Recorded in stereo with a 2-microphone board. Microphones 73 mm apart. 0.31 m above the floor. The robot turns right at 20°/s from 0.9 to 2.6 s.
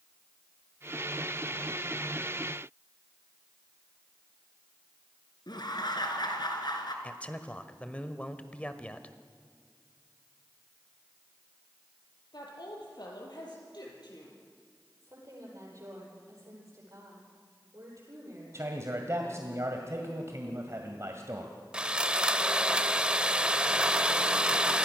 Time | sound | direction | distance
5.5 | laughter | 70° left (ahead or behind) | 3.5 m
7.0 | a man speaking | 20° left (ahead or behind) | 1.2 m
12.3 | a woman speaking | 70° left (ahead or behind) | 7 m
15.0 | a woman speaking | 50° right (ahead or behind) | 9.5 m
18.5 | a man speaking | 40° right (ahead or behind) | 1.9 m
21.7 | sawing | 15° right (ahead or behind) | 0.8 m